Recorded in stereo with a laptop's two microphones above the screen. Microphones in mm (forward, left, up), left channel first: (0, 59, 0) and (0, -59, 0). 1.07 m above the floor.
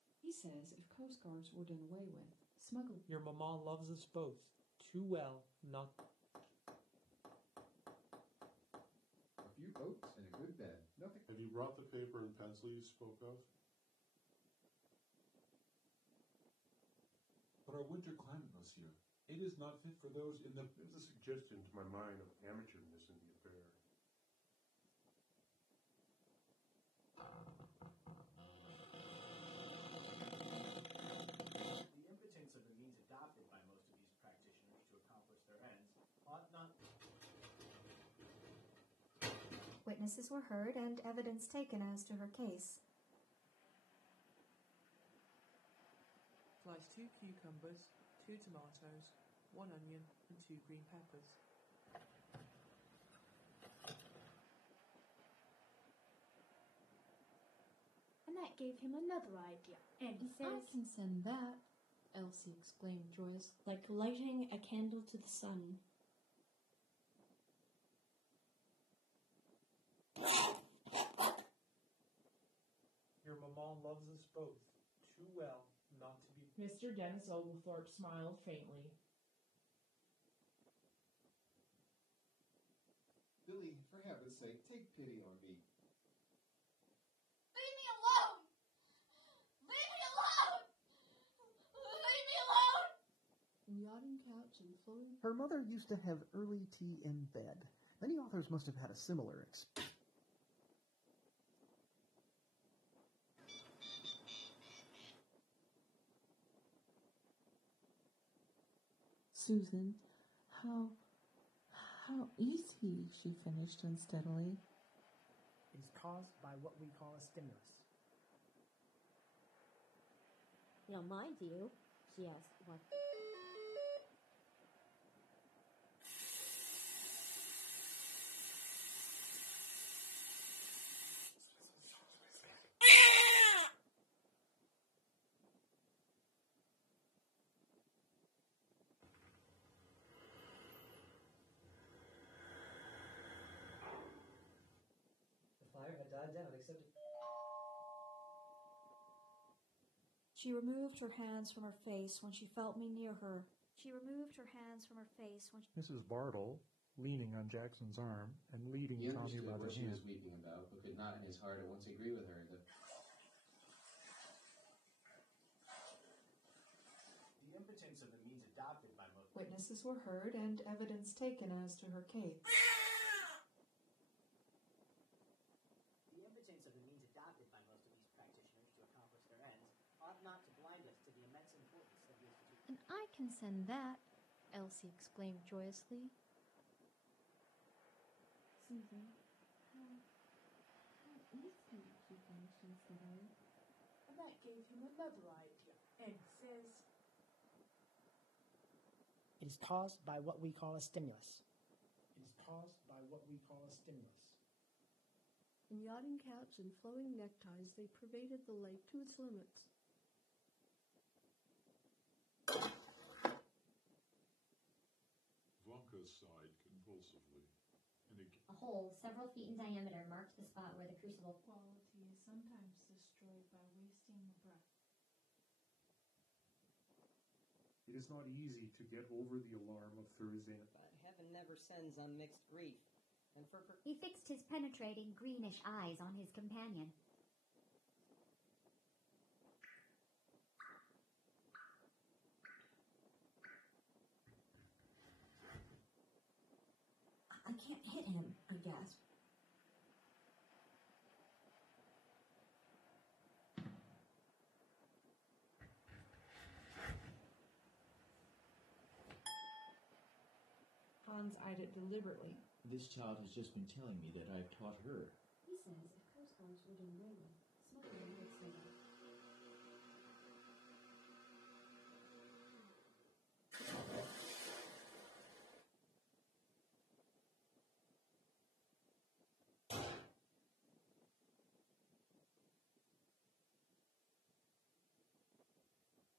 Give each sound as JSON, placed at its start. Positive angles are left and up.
{"t": 0.2, "sound": "a woman speaking", "side_deg": -70, "distance_m": 1.9}
{"t": 3.1, "sound": "a woman speaking", "side_deg": -50, "distance_m": 0.9}
{"t": 6.0, "sound": "tapping", "side_deg": 0, "distance_m": 2.5}
{"t": 9.4, "sound": "a man speaking", "side_deg": 0, "distance_m": 2.0}
{"t": 11.3, "sound": "a man speaking", "side_deg": -35, "distance_m": 3.0}
{"t": 17.7, "sound": "a man speaking", "side_deg": -35, "distance_m": 5.0}
{"t": 20.8, "sound": "a man speaking", "side_deg": -25, "distance_m": 1.5}
{"t": 27.2, "sound": "a cupboard door", "side_deg": 50, "distance_m": 1.2}
{"t": 31.9, "sound": "a man speaking", "side_deg": -25, "distance_m": 4.5}
{"t": 36.8, "sound": "a rattle", "side_deg": -15, "distance_m": 5.0}
{"t": 39.9, "sound": "a woman speaking", "side_deg": -25, "distance_m": 1.9}
{"t": 46.6, "sound": "a woman speaking", "side_deg": -20, "distance_m": 1.3}
{"t": 51.9, "sound": "a squeak", "side_deg": 15, "distance_m": 0.5}
{"t": 58.3, "sound": "a woman speaking", "side_deg": -5, "distance_m": 2.5}
{"t": 60.2, "sound": "a woman speaking", "side_deg": -40, "distance_m": 0.9}
{"t": 63.7, "sound": "a woman speaking", "side_deg": -60, "distance_m": 1.4}
{"t": 70.2, "sound": "writing", "side_deg": -55, "distance_m": 0.9}
{"t": 73.2, "sound": "a woman speaking", "side_deg": -25, "distance_m": 5.5}
{"t": 76.6, "sound": "a woman speaking", "side_deg": -60, "distance_m": 1.1}
{"t": 83.5, "sound": "a man speaking", "side_deg": 45, "distance_m": 1.5}
{"t": 87.6, "sound": "a shout", "side_deg": -35, "distance_m": 6.0}
{"t": 93.7, "sound": "a woman speaking", "side_deg": -35, "distance_m": 1.8}
{"t": 95.2, "sound": "a man speaking", "side_deg": 30, "distance_m": 0.5}
{"t": 99.8, "sound": "a gunshot", "side_deg": 0, "distance_m": 2.5}
{"t": 103.4, "sound": "a bird", "side_deg": 0, "distance_m": 0.9}
{"t": 109.3, "sound": "a woman speaking", "side_deg": 35, "distance_m": 0.9}
{"t": 115.7, "sound": "a man speaking", "side_deg": -20, "distance_m": 0.7}
{"t": 120.9, "sound": "a woman speaking", "side_deg": 40, "distance_m": 0.6}
{"t": 122.9, "sound": "a doorbell", "side_deg": -25, "distance_m": 1.6}
{"t": 126.0, "sound": "a running tap", "side_deg": -15, "distance_m": 1.5}
{"t": 131.4, "sound": "whispering", "side_deg": 20, "distance_m": 0.8}
{"t": 132.8, "sound": "a baby crying", "side_deg": 65, "distance_m": 0.5}
{"t": 139.0, "sound": "breathing", "side_deg": -20, "distance_m": 4.0}
{"t": 143.8, "sound": "a clunk", "side_deg": -60, "distance_m": 4.0}
{"t": 145.6, "sound": "a man speaking", "side_deg": -20, "distance_m": 4.5}
{"t": 146.9, "sound": "a chime", "side_deg": 10, "distance_m": 2.5}
{"t": 150.4, "sound": "a woman speaking", "side_deg": -45, "distance_m": 0.8}
{"t": 153.8, "sound": "a woman speaking", "side_deg": -5, "distance_m": 0.7}
{"t": 155.8, "sound": "a man speaking", "side_deg": -30, "distance_m": 0.6}
{"t": 159.0, "sound": "a man speaking", "side_deg": -40, "distance_m": 5.0}
{"t": 162.7, "sound": "a splash", "side_deg": 25, "distance_m": 3.5}
{"t": 167.4, "sound": "a man speaking", "side_deg": -35, "distance_m": 6.0}
{"t": 169.3, "sound": "a woman speaking", "side_deg": 45, "distance_m": 1.3}
{"t": 172.4, "sound": "a baby crying", "side_deg": -30, "distance_m": 5.5}
{"t": 176.1, "sound": "a man speaking", "side_deg": -30, "distance_m": 3.5}
{"t": 182.7, "sound": "a woman speaking", "side_deg": 5, "distance_m": 0.6}
{"t": 188.6, "sound": "a woman speaking", "side_deg": 25, "distance_m": 1.3}
{"t": 194.1, "sound": "a woman speaking", "side_deg": -30, "distance_m": 4.0}
{"t": 199.4, "sound": "a man speaking", "side_deg": -55, "distance_m": 0.5}
{"t": 202.2, "sound": "a man speaking", "side_deg": -80, "distance_m": 1.9}
{"t": 205.7, "sound": "a woman speaking", "side_deg": 15, "distance_m": 0.5}
{"t": 212.5, "sound": "dishes clattering", "side_deg": 30, "distance_m": 1.1}
{"t": 215.6, "sound": "a man speaking", "side_deg": -5, "distance_m": 3.0}
{"t": 218.5, "sound": "a woman speaking", "side_deg": -30, "distance_m": 2.5}
{"t": 221.4, "sound": "a woman speaking", "side_deg": -10, "distance_m": 2.5}
{"t": 227.9, "sound": "a man speaking", "side_deg": 25, "distance_m": 1.3}
{"t": 230.7, "sound": "a man speaking", "side_deg": 70, "distance_m": 0.9}
{"t": 233.8, "sound": "a woman speaking", "side_deg": 25, "distance_m": 0.6}
{"t": 239.6, "sound": "dripping", "side_deg": 5, "distance_m": 2.5}
{"t": 244.3, "sound": "a crack", "side_deg": -30, "distance_m": 1.2}
{"t": 247.3, "sound": "a woman speaking", "side_deg": -35, "distance_m": 5.0}
{"t": 253.6, "sound": "an explosion", "side_deg": 0, "distance_m": 0.9}
{"t": 255.6, "sound": "a crack", "side_deg": -5, "distance_m": 3.0}
{"t": 259.3, "sound": "a clink", "side_deg": 0, "distance_m": 4.5}
{"t": 261.0, "sound": "a woman speaking", "side_deg": 60, "distance_m": 1.2}
{"t": 262.6, "sound": "a man speaking", "side_deg": -50, "distance_m": 1.0}
{"t": 265.5, "sound": "a woman speaking", "side_deg": -15, "distance_m": 4.0}
{"t": 267.8, "sound": "a blender", "side_deg": -35, "distance_m": 4.0}
{"t": 273.5, "sound": "a splash", "side_deg": -25, "distance_m": 5.0}
{"t": 279.7, "sound": "a gunshot", "side_deg": -50, "distance_m": 3.5}